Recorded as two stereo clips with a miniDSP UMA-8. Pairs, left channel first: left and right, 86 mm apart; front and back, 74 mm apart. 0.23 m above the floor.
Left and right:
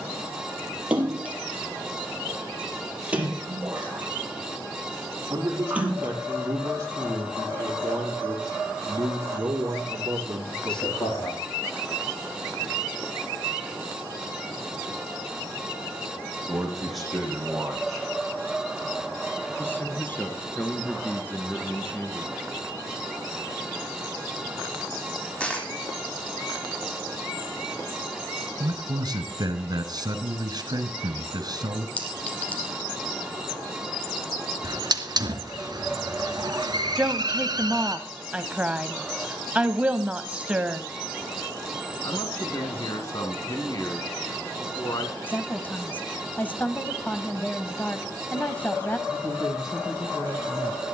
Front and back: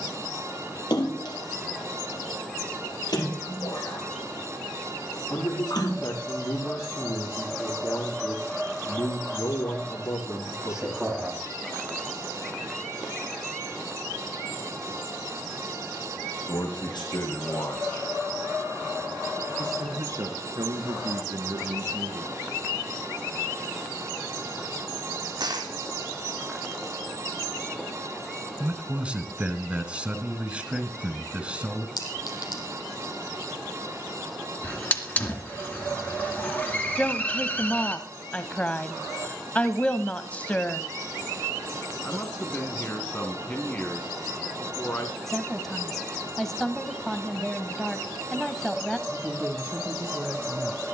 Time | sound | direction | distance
0.9 | a splash | 20° right | 5 m
5.3 | a man speaking | 30° right | 8 m
10.7 | a man speaking | 105° left | 7 m
16.5 | a man speaking | straight ahead | 9 m
19.6 | a man speaking | 155° left | 3 m
25.4 | a dropped coin | 165° left | 4 m
28.6 | a man speaking | 110° right | 2 m
32.0 | a clink | 15° left | 5 m
34.6 | a hiss | 60° right | 2.5 m
37.0 | a woman speaking | 40° right | 1.1 m
42.0 | a man speaking | 60° left | 2.5 m
45.3 | a woman speaking | 80° left | 1.5 m
49.1 | a man speaking | 115° left | 2.5 m